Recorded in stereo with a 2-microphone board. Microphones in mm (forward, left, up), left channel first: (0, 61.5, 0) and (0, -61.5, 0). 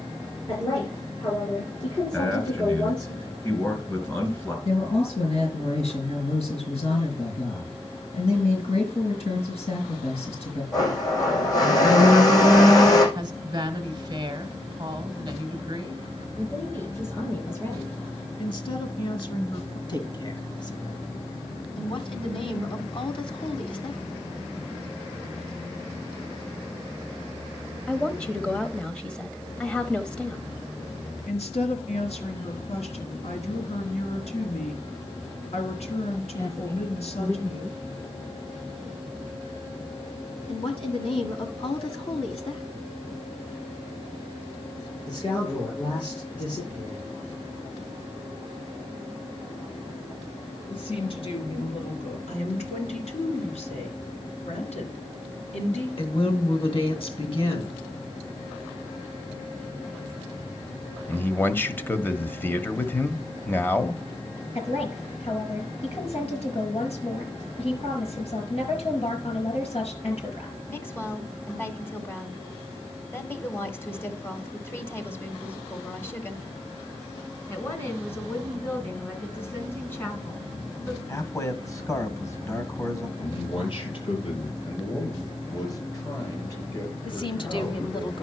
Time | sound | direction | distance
0.5 | a woman speaking | 35° left (ahead or behind) | 5 m
2.1 | a man speaking | 20° left (ahead or behind) | 3 m
4.7 | a woman speaking | 60° left (ahead or behind) | 5 m
10.7 | a blender | 35° left (ahead or behind) | 6 m
13.2 | a woman speaking | 35° right (ahead or behind) | 1.3 m
16.4 | a woman speaking | 20° left (ahead or behind) | 6 m
18.4 | a woman speaking | 50° left (ahead or behind) | 2.5 m
19.9 | a man speaking | 40° left (ahead or behind) | 2.0 m
21.8 | a woman speaking | 50° left (ahead or behind) | 1.9 m
27.9 | a woman speaking | 10° left (ahead or behind) | 1.2 m
31.3 | a woman speaking | 70° left (ahead or behind) | 3.5 m
36.4 | a woman speaking | 25° left (ahead or behind) | 8 m
40.5 | a woman speaking | 55° left (ahead or behind) | 1.8 m
45.1 | a man speaking | 40° left (ahead or behind) | 5.5 m
50.7 | a woman speaking | 50° left (ahead or behind) | 5.5 m
52.3 | a woman speaking | 70° left (ahead or behind) | 3.5 m
56.0 | a woman speaking | 55° left (ahead or behind) | 3 m
61.1 | a man speaking | 20° left (ahead or behind) | 0.9 m
64.5 | a woman speaking | 60° left (ahead or behind) | 5.5 m
70.7 | a woman speaking | 20° left (ahead or behind) | 1.5 m
77.5 | a woman speaking | 20° left (ahead or behind) | 3 m
81.1 | a man speaking | 30° left (ahead or behind) | 1.7 m
83.2 | a man speaking | 45° left (ahead or behind) | 5.5 m
84.6 | a man speaking | 30° left (ahead or behind) | 5.5 m
87.0 | a woman speaking | 45° left (ahead or behind) | 1.3 m